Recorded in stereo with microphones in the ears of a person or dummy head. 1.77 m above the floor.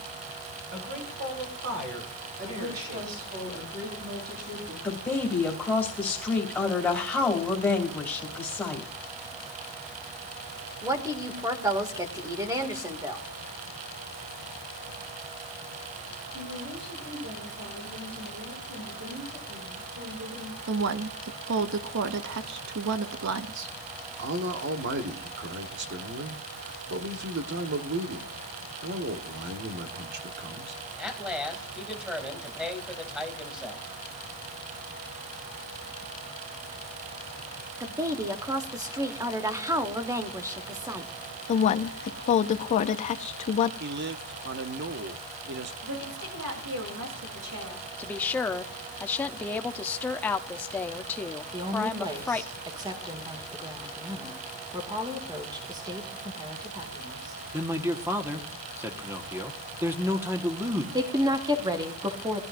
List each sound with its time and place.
0.7 s a man speaking: 60° right (ahead or behind), 5 m; by 3.1 s 75° right (ahead or behind), 4 m
2.4 s a woman speaking: 50° right (ahead or behind), 10 m
4.8 s a woman speaking: 10° left (ahead or behind), 2.5 m
10.8 s a woman speaking: 20° right (ahead or behind), 2 m
16.3 s a woman speaking: 80° right, 7.5 m
20.7 s a woman speaking: 60° right (ahead or behind), 0.7 m
24.2 s a man speaking: 60° right (ahead or behind), 1.4 m
31.0 s a man speaking: 5° right (ahead or behind), 2.5 m
37.8 s a woman speaking: 15° right (ahead or behind), 1.1 m
41.5 s a woman speaking: 35° left (ahead or behind), 1.0 m
43.8 s a man speaking: 60° right (ahead or behind), 0.9 m
45.8 s a woman speaking: 85° right, 3.5 m
48.0 s a woman speaking: 10° left (ahead or behind), 0.7 m
51.5 s a woman speaking: 25° right (ahead or behind), 2 m
57.5 s a man speaking: 15° right (ahead or behind), 1.3 m
60.9 s a woman speaking: 20° right (ahead or behind), 1.1 m